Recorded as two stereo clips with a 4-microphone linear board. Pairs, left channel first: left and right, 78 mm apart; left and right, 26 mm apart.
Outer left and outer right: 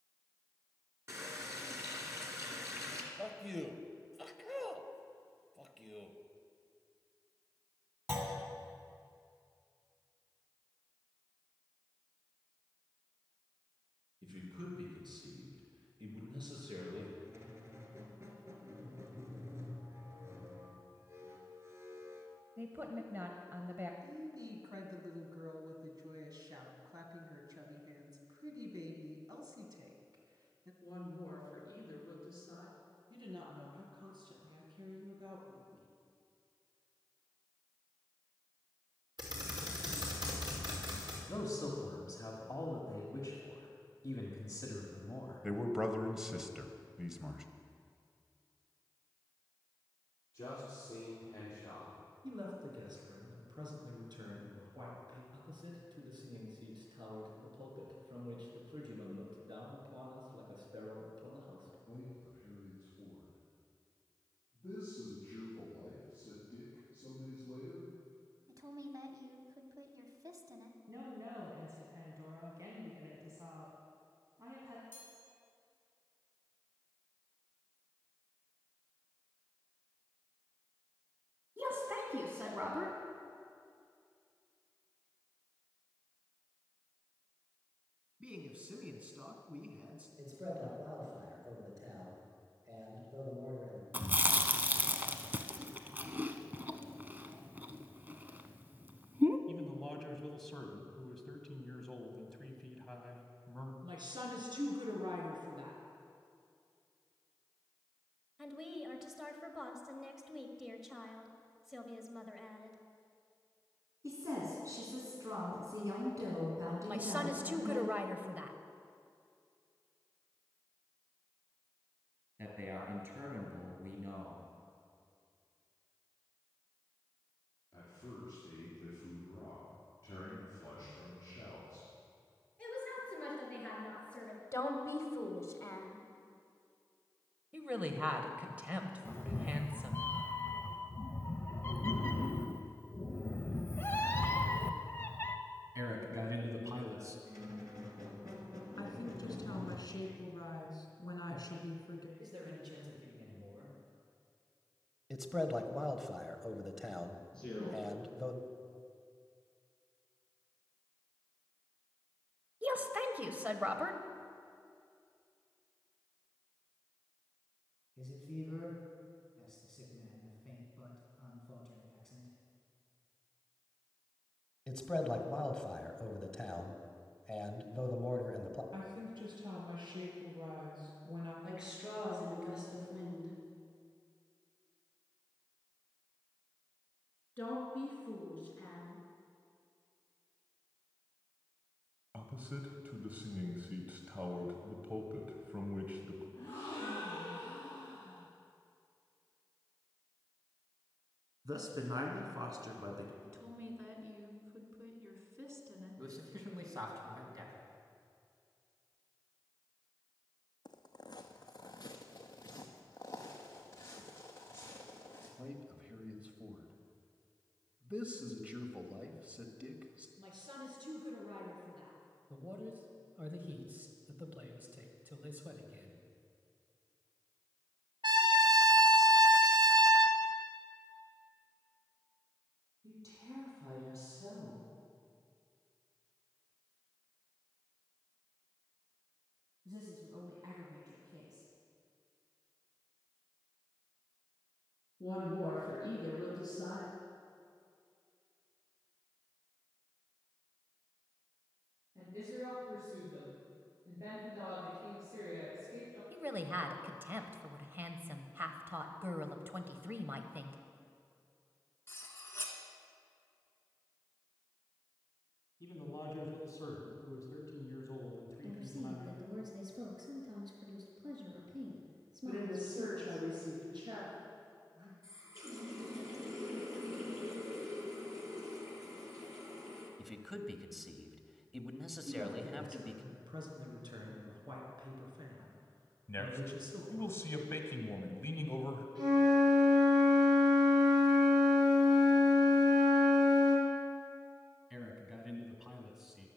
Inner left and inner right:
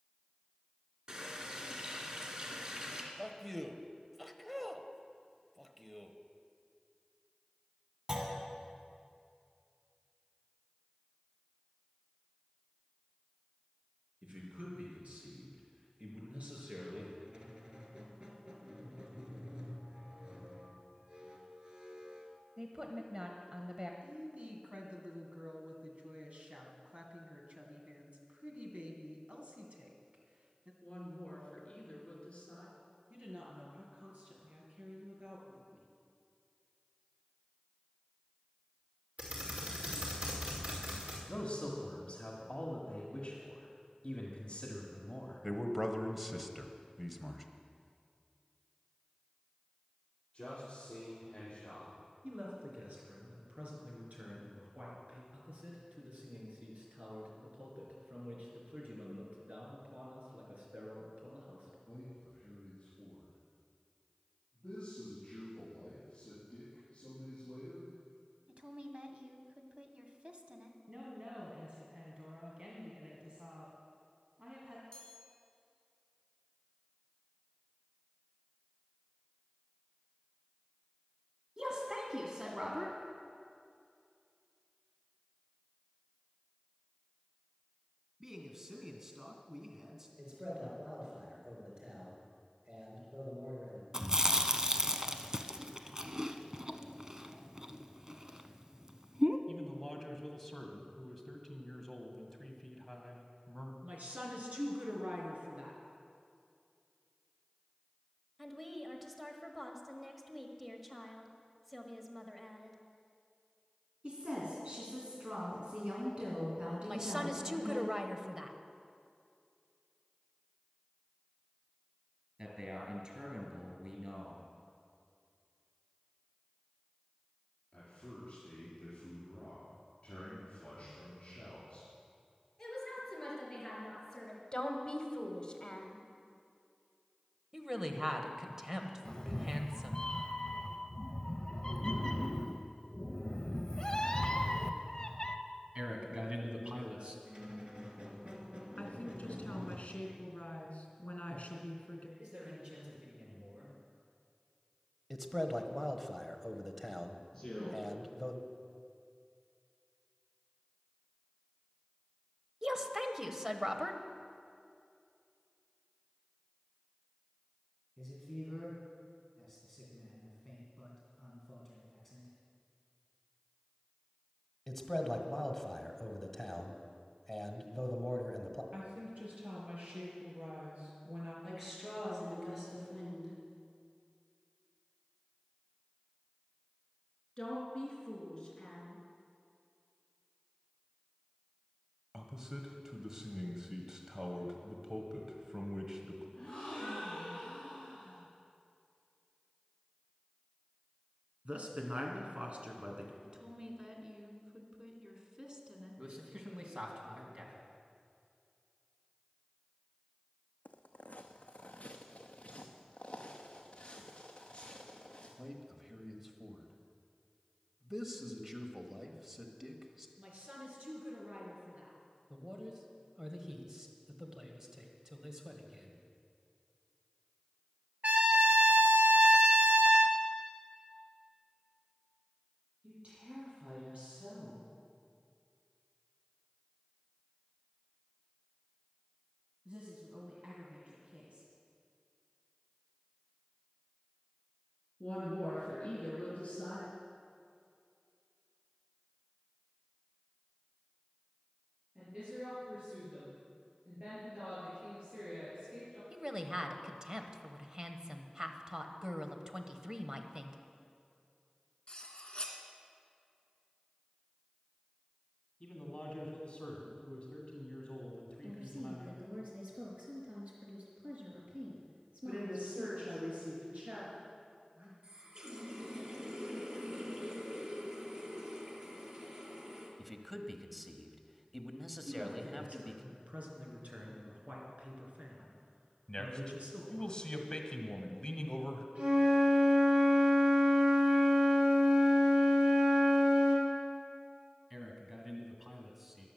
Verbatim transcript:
Fuck you. Fuck you. Fuck you. If you could be conceived, it would necessarily... They put McNutt on the back. Indy, cried the little girl with a joyous shout, clapping her chubby hands. Pretty baby, Elsie take. And one more for either will decide. You do not know how constantly I carry you about with me. Those silkworms have all that they wish for, even considerably more. They were brother and sister, these Martians. Just seen Henshaw. He left the guest room and presently returned in a white paper. Opposite to the singing seats towered the pulpit, from which the clergyman looked down upon us like a sparrow upon the house. Quaint of Harriet's Ford. This is a cheerful life, said Dick some days later. I told me that you could put your fist in it. No, no, answered Pandora, again beginning to sob. I have had... Yes, thank you, said Robert. Being of simian stock, we had... It spread like wildfire over the town, and though the mortar... Hmm? Even the lodger's little servant, who was thirteen years old and three feet high, murmured, "My son is too good a rider for that." And we are to start for Boston next week, dear child, Sylvia's mother added. He says she's as strong as a young doe bounding. My son is too good a rider for that. That they are interminable, we know. At first they ate their food raw, tearing the flesh from the shells. It was not so much that they had not served. Don't be foolish, Anne. He really had a contempt for the handsome. Eric got into the pilots. I feel just how my shape will rise when I shall be forgiven. Is there any chance of getting any more? It spread like wildfire over the town. Zero. And though... Yes, thank you, said Robert. Is it fever? asked the sick man in a faint but unfaltering accent. It spread like wildfire over the town, and though the mortar and the pl- I think just how my shape will rise when I... Like straws in a gust of wind. Don't be foolish, Anne. Opposite to the singing seats towered the pulpit from which the... Thus benignly fostered by the... You told me that you could put your fist in it. It was sufficiently soft to hurt death. Flight of Harriet's Ford. This is a cheerful life, said Dick. My son is too good a rider for that. The waters are the heats that the players take till they sweat again. You terrified us so. This is only aggravate your case. One more for either will decide. And Israel pursued them, and Ben-Hadad, the king of Syria, escaped. He really had a contempt for what a handsome, half-taught girl of twenty-three might think. Even the lodger's little servant, who was thirteen years old and three feet high. I perceived that the words they spoke sometimes produced pleasure or pain. But in the search I received a check. If it could be conceived, it would necessarily have to be con- presently returned in a white paper fan. Next, you will see a baking woman leaning over her. Eric got into the pilot's seat.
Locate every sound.
1.1 s a running tap: 40° right (ahead or behind), 2.5 m
3.2 s a man speaking: centre (ahead or behind), 1.0 m
8.1 s a clunk: 30° right (ahead or behind), 2.5 m
14.2 s a man speaking: 70° right (ahead or behind), 5 m
17.2 s a squeak: 35° right (ahead or behind), 2 m
22.6 s a woman speaking: 30° right (ahead or behind), 1.0 m
24.0 s a woman speaking: 60° right (ahead or behind), 2.5 m
30.8 s a woman speaking: 40° left (ahead or behind), 4 m
33.1 s a woman speaking: 75° right (ahead or behind), 4 m
39.2 s typing on a keyboard: 65° right (ahead or behind), 5.5 m
41.3 s a man speaking: 40° left (ahead or behind), 1.6 m
45.4 s a man speaking: 5° right (ahead or behind), 1.2 m
50.3 s a man speaking: 35° left (ahead or behind), 6.5 m
52.2 s a man speaking: 65° right (ahead or behind), 4.5 m
55.3 s a man speaking: 75° right (ahead or behind), 4.5 m
61.9 s a man speaking: 25° left (ahead or behind), 5.5 m
68.5 s a woman speaking: 55° right (ahead or behind), 1.6 m
70.9 s a woman speaking: 45° right (ahead or behind), 2.5 m
74.9 s a chime: 25° left (ahead or behind), 5 m
81.6 s a woman speaking: 30° right (ahead or behind), 1.7 m
88.2 s a man speaking: 15° right (ahead or behind), 2.5 m
90.2 s a man speaking: 45° right (ahead or behind), 4.5 m
93.9 s chewing: 25° right (ahead or behind), 0.8 m
99.5 s a man speaking: 5° left (ahead or behind), 2 m
103.8 s a woman speaking: 75° right (ahead or behind), 3 m
108.4 s a woman speaking: 5° right (ahead or behind), 1.5 m
114.0 s a woman speaking: 45° right (ahead or behind), 3 m
116.8 s a woman speaking: 20° right (ahead or behind), 0.9 m
122.4 s a man speaking: 35° right (ahead or behind), 4 m
127.7 s a man speaking: 35° left (ahead or behind), 4.5 m
132.6 s a woman speaking: 15° left (ahead or behind), 4.5 m
134.5 s a woman speaking: 40° left (ahead or behind), 1.5 m
137.5 s a woman speaking: 20° right (ahead or behind), 1.2 m
139.1 s a cat meowing: 30° left (ahead or behind), 0.7 m
145.8 s a man speaking: 45° right (ahead or behind), 1.9 m
147.2 s a squeak: 55° right (ahead or behind), 2.5 m
148.8 s a woman speaking: 55° left (ahead or behind), 3.5 m
152.2 s a man speaking: 65° right (ahead or behind), 5.5 m
155.1 s a man speaking: 5° right (ahead or behind), 1.1 m
157.3 s a man speaking: 10° left (ahead or behind), 6.5 m
162.6 s a woman speaking: 20° right (ahead or behind), 1.0 m
168.0 s a man speaking: 5° left (ahead or behind), 3 m
174.7 s a man speaking: 10° left (ahead or behind), 1.5 m
178.7 s a woman speaking: 75° right (ahead or behind), 5 m
181.4 s a woman speaking: 10° right (ahead or behind), 5.5 m
187.4 s a woman speaking: 25° left (ahead or behind), 4 m
192.1 s a man speaking: 20° right (ahead or behind), 1.5 m
196.3 s a gasp: 30° left (ahead or behind), 5 m
201.4 s a man speaking: 55° right (ahead or behind), 2.5 m
203.2 s a woman speaking: 35° right (ahead or behind), 2.5 m
206.0 s a man speaking: 50° right (ahead or behind), 2.5 m
210.7 s footsteps: 75° left (ahead or behind), 1.0 m; by 215.3 s 30° left (ahead or behind), 3.5 m
215.4 s a man speaking: 15° right (ahead or behind), 1.5 m
220.2 s a woman speaking: 75° right (ahead or behind), 3.5 m
222.3 s a man speaking: 25° right (ahead or behind), 1.6 m
228.0 s a trumpet: 85° right, 1.5 m
232.8 s a woman speaking: 50° right (ahead or behind), 6.5 m
239.7 s a woman speaking: 60° right (ahead or behind), 2 m
245.0 s a woman speaking: 50° left (ahead or behind), 5.5 m
251.9 s a woman speaking: 45° right (ahead or behind), 6 m
256.1 s a woman speaking: 30° right (ahead or behind), 1.1 m
261.9 s cutlery clinking: 30° left (ahead or behind), 1.6 m
265.6 s a man speaking: 45° left (ahead or behind), 2 m
268.4 s a woman speaking: 65° right (ahead or behind), 5 m
272.2 s a woman speaking: 75° right (ahead or behind), 5 m
275.0 s a running tap: 50° right (ahead or behind), 3 m
280.0 s a man speaking: centre (ahead or behind), 1.1 m
282.1 s a man speaking: 70° right (ahead or behind), 3.5 m
286.1 s a man speaking: 35° left (ahead or behind), 1.3 m
288.9 s a flute: 60° right (ahead or behind), 4 m
294.7 s a man speaking: 5° right (ahead or behind), 2.0 m